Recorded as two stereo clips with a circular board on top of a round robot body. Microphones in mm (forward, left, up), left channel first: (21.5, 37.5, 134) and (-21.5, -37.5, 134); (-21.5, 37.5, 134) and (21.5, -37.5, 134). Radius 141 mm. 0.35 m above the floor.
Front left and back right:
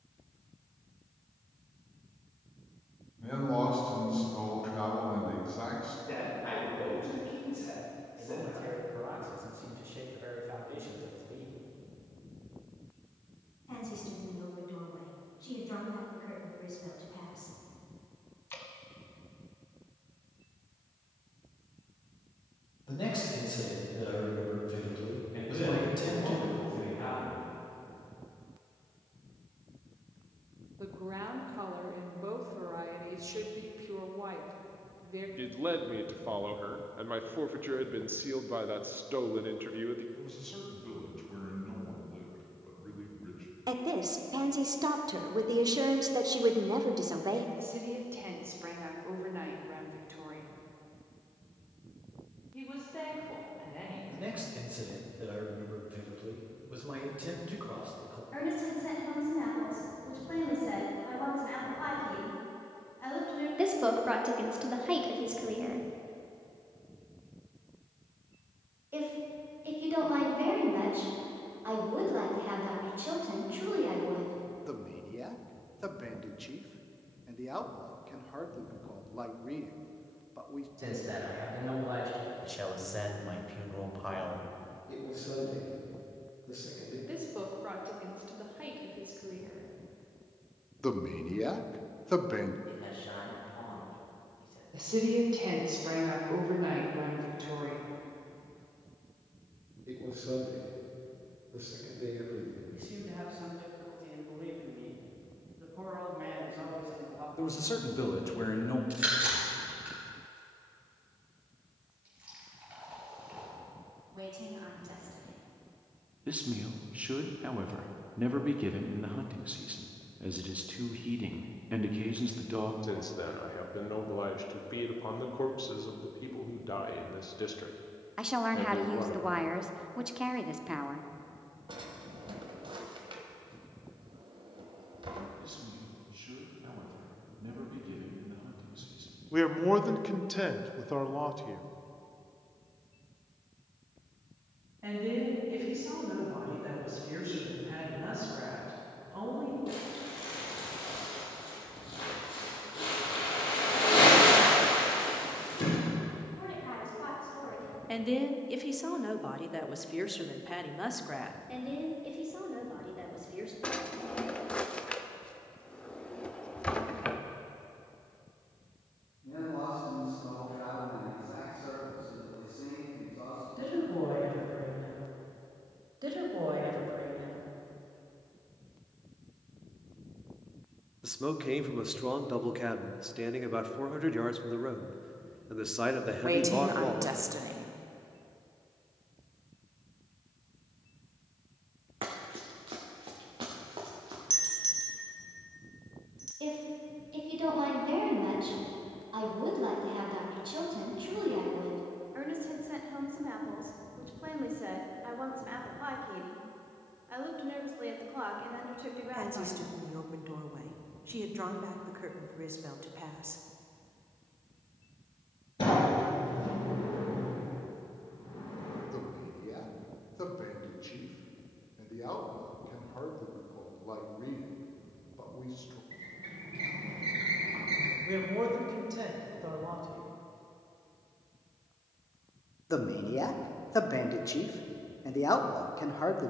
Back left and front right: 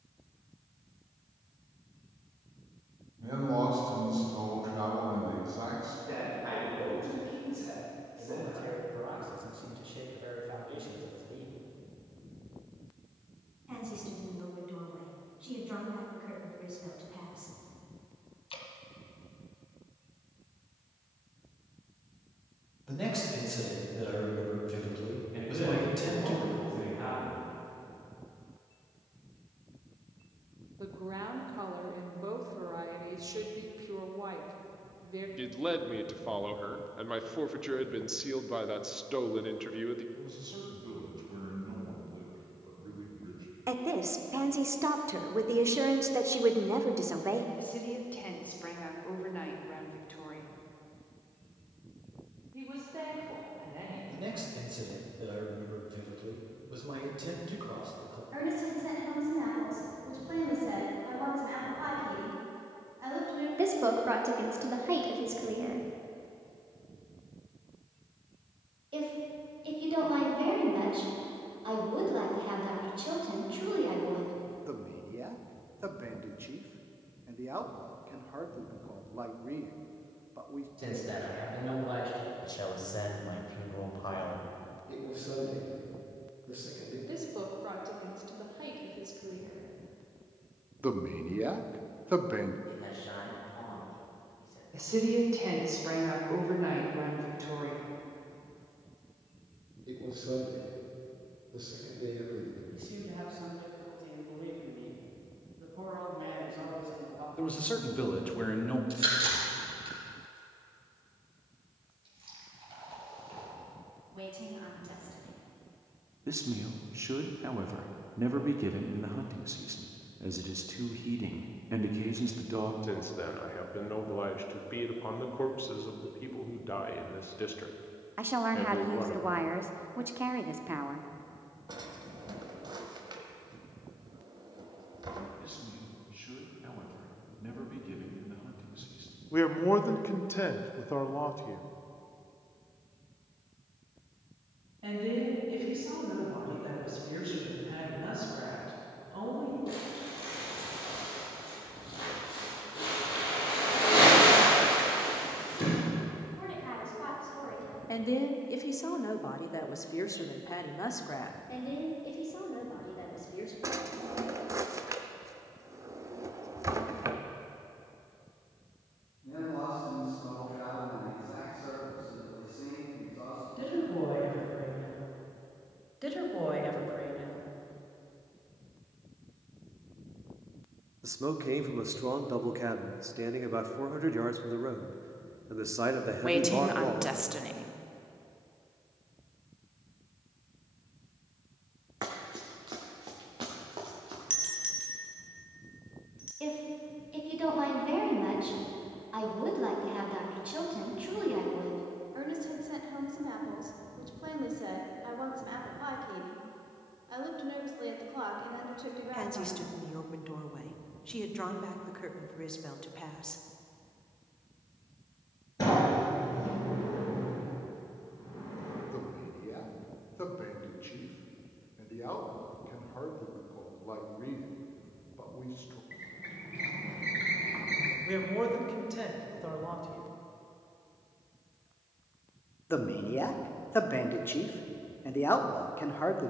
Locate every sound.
3.2 s a man speaking: 20° right, 3.5 m
6.1 s a man speaking: straight ahead, 4.5 m
8.2 s a man speaking: 60° right, 3 m
13.7 s a woman speaking: 20° left, 4 m
18.5 s dripping: 125° left, 1.3 m
22.9 s a man speaking: 35° left, 3.5 m
25.3 s a man speaking: 35° left, 5 m
30.8 s a woman speaking: 90° right, 1.4 m
35.4 s a man speaking: 135° right, 0.9 m
40.1 s a man speaking: 25° right, 3 m
43.7 s a woman speaking: 105° right, 1.1 m
47.5 s a woman speaking: 175° right, 2.0 m
52.5 s a woman speaking: 10° right, 2 m
54.1 s a man speaking: 50° right, 2 m
58.3 s a woman speaking: 5° right, 3.5 m
63.6 s a woman speaking: 55° right, 1.3 m
68.9 s a woman speaking: 55° right, 3 m
74.7 s a man speaking: 35° right, 1.1 m
80.8 s a man speaking: 70° right, 5 m
82.4 s a man speaking: 150° left, 2 m
84.9 s a man speaking: 10° left, 5 m
87.1 s a woman speaking: 55° right, 1.8 m
90.8 s a man speaking: 20° right, 0.9 m
92.7 s a man speaking: 75° left, 3 m
94.7 s a woman speaking: 110° right, 1.9 m
99.9 s a man speaking: 65° right, 2.5 m
102.7 s a man speaking: 50° right, 4.5 m
107.4 s a man speaking: 55° left, 1.5 m
108.9 s a crack: 45° right, 5 m
114.1 s a woman speaking: 80° right, 3.5 m
116.3 s a man speaking: 60° right, 1.0 m
122.8 s a man speaking: 65° left, 1.2 m
128.2 s a woman speaking: 50° right, 0.9 m
131.7 s a drawer: 100° right, 1.1 m
135.4 s a man speaking: 135° right, 2.5 m
139.3 s a man speaking: 145° left, 0.9 m
144.8 s a woman speaking: 65° right, 4.5 m
149.7 s crumpling: 75° left, 5 m
156.4 s a woman speaking: 40° left, 4.5 m
157.9 s a woman speaking: 150° left, 1.0 m
161.5 s a woman speaking: 165° left, 2 m
163.6 s a drawer: 15° right, 0.8 m
169.2 s a man speaking: 70° left, 5 m
173.6 s a woman speaking: 95° left, 4 m
176.0 s a woman speaking: 150° right, 2.5 m
181.0 s a man speaking: 40° right, 0.9 m
186.2 s a woman speaking: 140° right, 1.0 m
192.0 s running footsteps: 105° right, 1.4 m; by 194.2 s 85° right, 2.5 m
194.3 s a doorbell: 135° right, 2 m
196.4 s a woman speaking: 135° right, 2.5 m
202.2 s a woman speaking: 60° right, 1.6 m
209.1 s a woman speaking: 165° right, 1.3 m
215.6 s a sliding door: 70° left, 4 m
218.9 s a man speaking: 65° left, 1.7 m
225.9 s a squeak: 135° right, 1.8 m
228.1 s a man speaking: 145° right, 2 m
232.7 s a man speaking: 70° left, 1.1 m